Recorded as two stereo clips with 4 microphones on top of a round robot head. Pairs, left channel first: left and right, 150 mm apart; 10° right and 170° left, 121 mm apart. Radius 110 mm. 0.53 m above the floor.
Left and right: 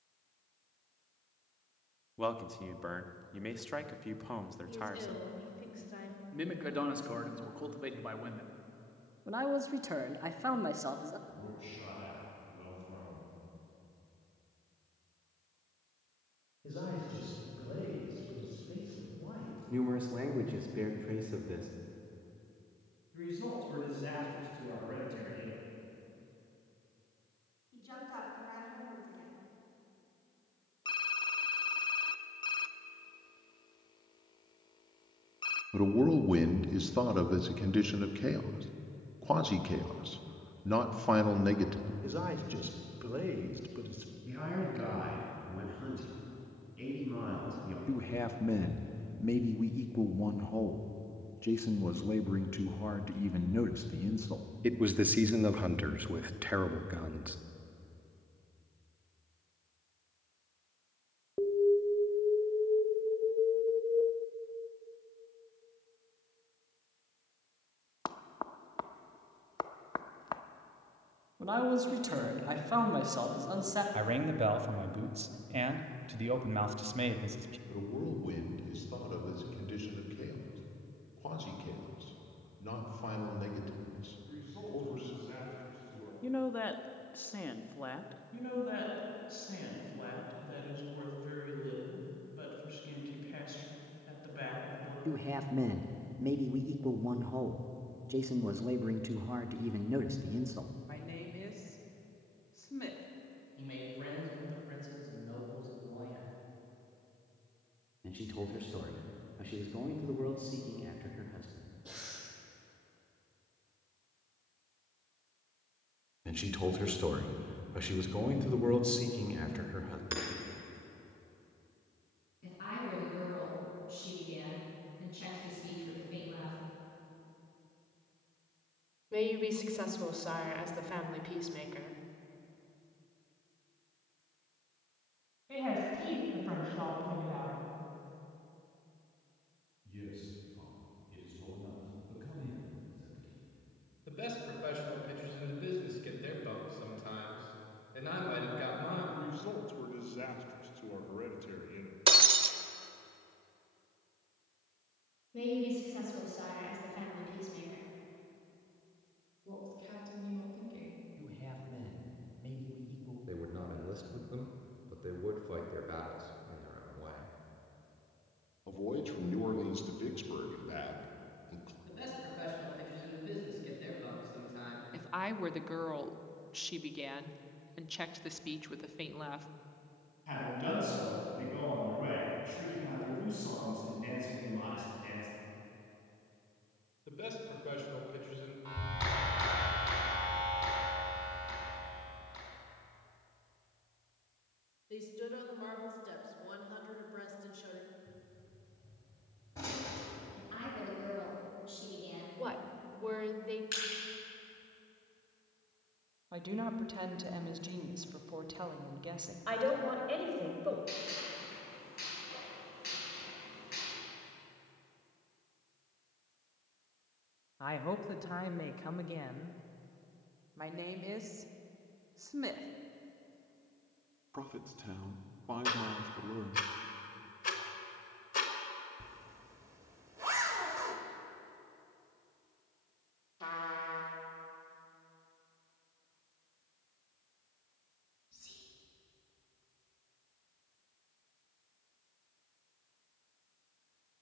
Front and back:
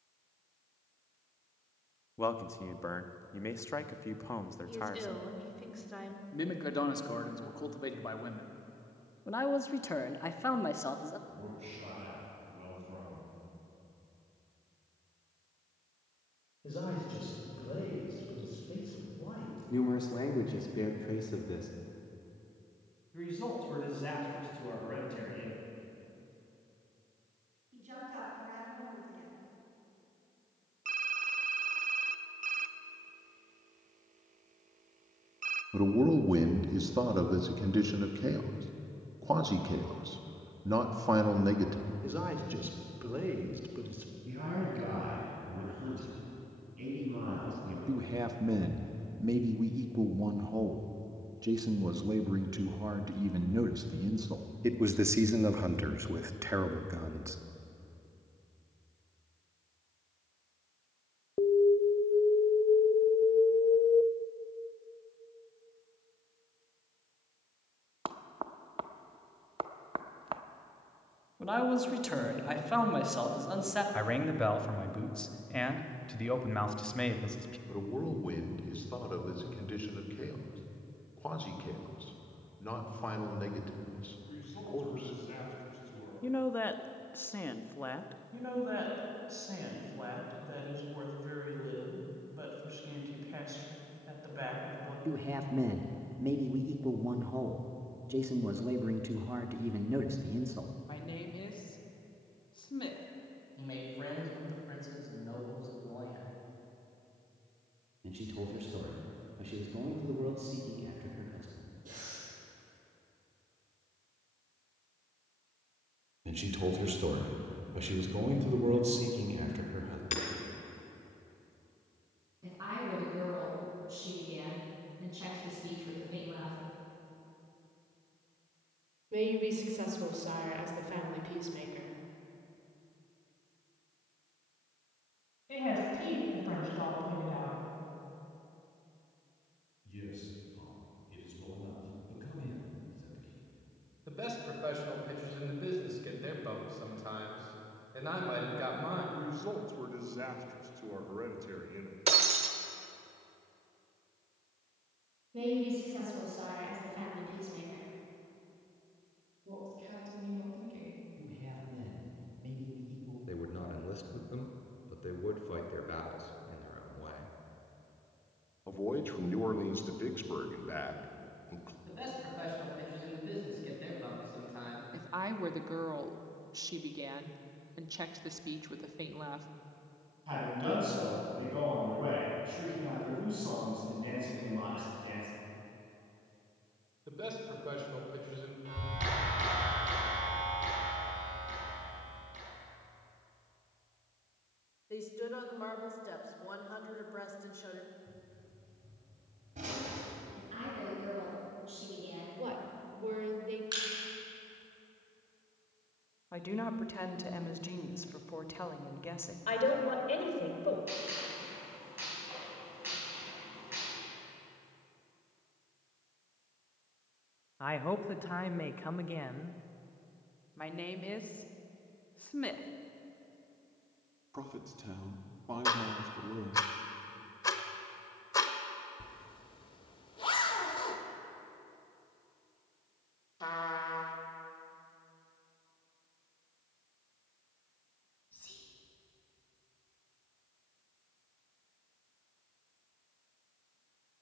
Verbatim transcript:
Well continued, Bern. You may strike a few poems that are He is ill tiresome. and he thinks that I'm Mimic Adonis gardens were cultivated by women. When I was returned, I found myself as Rook shot at, well thrown. His eyes just glazed with his face of white. Numerous languages bear trace of this. The results were disastrous to our hereditary Italy. He jumped up and ran homewards again. But a whirlwind is thought of as a condition of chaos, quasi-chaos, not final negativity. His eyes just glazed, but his He hired a guide and went hunting, eighty miles beyond. Two half men, maybe we equal one whole. Jason was laboring too hard to even notice the insult. It was the season of hunters with terrible guns. When I was returned, I found myself as unsatisfied. I rang the bell for my boots, and, to the open-mouthed dismay of Missus P. But a whirlwind is thought of as a condition of chaos, quasi-chaos, not final negativeness. The results were disastrous to our. You know that sand flat? You know that sand flat that is worth very little, but for scanty pasture, at the back of Bl- Two half men, maybe we equal one whole. Jason was laboring too hard to even notice the insult. My name is Smith. He made friends with the princes and nobles of Guyenne. And she told her story, how she was going through the world seeking after her husband. And she told her story, how she was going through the world seeking after her husband. If I were the girl, she began, and checked the speech with a faint laugh. May you be successful, sire, as the family peacemaker. It has teeth, the French doll pointed out. Yes, Tom, it is well enough. But come in, said the king. The best professional pitchers in the business get their bumps sometimes, and I might have got mine. The results were disastrous to our hereditary enemy. May you be successful, sire, as the family peacemaker. What was the Captain Nemo thinking? Two half men, maybe we equal. They would not enlist with them, but they would fight their battles in their own way. A voyage from New Orleans to Vicksburg and back. The best professional pitchers in the business get their bumps sometimes. If I were the girl, she began, and checked the speech with a faint laugh. Having done so, they go on their way, shrieking out their new songs and dancing their lives to dance. The best professional pitchers in. They stood on the marble steps, one hundred abreast, and shouted. If I were the girl, she began. What? Were they? I do not pretend to Emma's genius for foretelling and guessing. I don't want anything but. I hope the time may come again. My name is Smith. Prophet's Town, five miles below.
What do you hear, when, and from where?
2.2 s a man speaking: 5° right, 0.7 m
4.7 s a woman speaking: 80° left, 2 m
6.3 s a man speaking: 15° right, 1.1 m
9.3 s a man speaking: 45° right, 0.7 m
11.3 s a man speaking: 140° left, 5.5 m
16.6 s a man speaking: 30° left, 2.5 m
19.7 s a man speaking: 15° right, 1.1 m
23.1 s a man speaking: 70° left, 3.5 m
27.7 s a woman speaking: 160° left, 6 m
30.9 s typing on a keyboard: 155° left, 0.6 m
35.7 s a man speaking: 170° right, 0.7 m
42.0 s a man speaking: 145° right, 1.1 m
44.2 s a man speaking: straight behind, 6 m
47.9 s a man speaking: 150° left, 0.8 m
54.6 s a man speaking: 155° right, 0.8 m
61.4 s an alarm: 5° left, 0.5 m
68.0 s knocking: 145° left, 0.6 m
71.4 s a man speaking: 105° right, 1.3 m
73.9 s a man speaking: 90° right, 0.8 m
77.7 s a man speaking: 65° left, 2 m
84.2 s a man speaking: 15° left, 4 m
86.2 s a woman speaking: 35° left, 0.7 m
88.3 s a woman speaking: 105° left, 4 m
95.0 s a man speaking: 145° right, 0.8 m
100.8 s a woman speaking: 25° left, 1.5 m
103.6 s a man speaking: 50° left, 4.5 m
108.0 s a man speaking: 170° left, 1.4 m
111.8 s breathing: 175° right, 5 m
116.2 s a man speaking: 175° left, 2.0 m
120.1 s hammering: 15° right, 2.5 m
122.4 s a woman speaking: 110° left, 6.5 m
129.1 s a woman speaking: 175° left, 2.5 m
135.5 s a woman speaking: 5° left, 4.5 m
139.8 s a man speaking: 10° left, 4 m
144.1 s a man speaking: 110° left, 3.5 m
149.1 s a man speaking: 115° left, 1.6 m
152.1 s breaking glass: 145° right, 0.8 m
155.3 s a woman speaking: 135° left, 4 m
159.4 s a woman speaking: 155° left, 7 m
161.2 s a man speaking: 170° left, 3 m
163.3 s a man speaking: 30° right, 1.6 m
168.7 s a man speaking: 60° left, 1.4 m
171.9 s a man speaking: 95° left, 5.5 m
174.9 s a woman speaking: 175° right, 0.8 m
180.3 s a man speaking: 125° left, 5 m
187.1 s a man speaking: 120° left, 2.5 m
188.7 s a clap: 165° left, 4.5 m
194.9 s a woman speaking: 55° left, 2 m
198.1 s a pop: 160° left, 4 m
200.3 s a woman speaking: 145° left, 6.5 m
202.4 s a woman speaking: 175° left, 2 m
203.7 s crushing: 115° left, 5.5 m
206.3 s a woman speaking: 65° right, 1.0 m
209.5 s a woman speaking: straight ahead, 2.5 m
210.9 s a gunshot: 100° left, 5.5 m
217.6 s a man speaking: 50° left, 0.7 m
220.6 s a woman speaking: 70° right, 0.8 m
224.3 s a man speaking: 155° right, 0.9 m
225.7 s ticking: 55° left, 1.2 m
229.0 s a zipper: 25° right, 1.1 m
233.4 s a trumpet: 35° left, 1.7 m
238.3 s whispering: 65° left, 4.5 m